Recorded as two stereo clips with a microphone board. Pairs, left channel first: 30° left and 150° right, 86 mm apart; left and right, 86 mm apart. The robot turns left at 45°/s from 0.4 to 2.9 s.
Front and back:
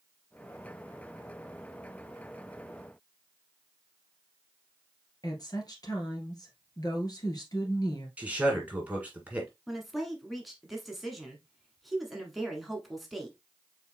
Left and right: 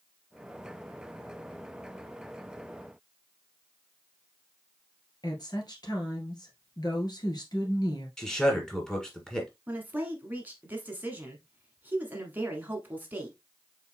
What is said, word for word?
At such times, those who stood near. She shuddered to approach the pit. When a slave reached this decision, he was in a very hopeful state.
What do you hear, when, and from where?
5.2 s a woman speaking: 60° left, 2 m
8.2 s a man speaking: 165° left, 1.7 m
9.7 s a woman speaking: 60° right, 1.3 m